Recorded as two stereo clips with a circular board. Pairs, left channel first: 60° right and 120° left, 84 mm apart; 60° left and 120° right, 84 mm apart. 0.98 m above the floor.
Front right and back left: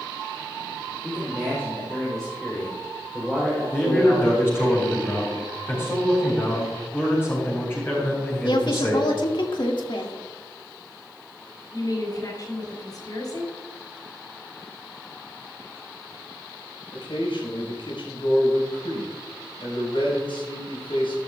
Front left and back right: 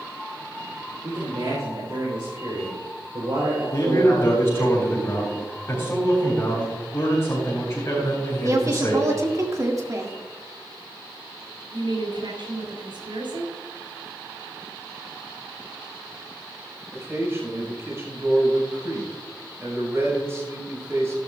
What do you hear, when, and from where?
1.0 s a man speaking: 145° right, 3.5 m
3.7 s a man speaking: 5° left, 5 m
8.4 s a woman speaking: 75° right, 1.9 m
11.7 s a woman speaking: 100° right, 5.5 m
16.9 s a man speaking: 60° right, 6 m